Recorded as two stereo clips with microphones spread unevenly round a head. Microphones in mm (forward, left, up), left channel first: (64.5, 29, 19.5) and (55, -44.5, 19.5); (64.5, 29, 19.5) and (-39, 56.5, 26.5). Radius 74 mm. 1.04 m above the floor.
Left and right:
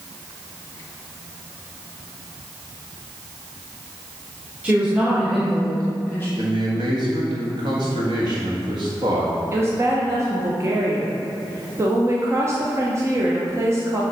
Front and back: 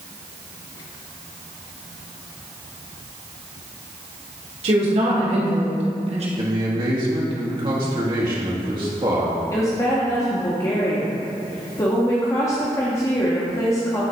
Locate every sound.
4.6 s a woman speaking: 170° right, 1.5 m; by 6.3 s 155° left, 1.9 m
6.4 s a man speaking: 140° right, 1.5 m
9.5 s a woman speaking: 65° right, 0.9 m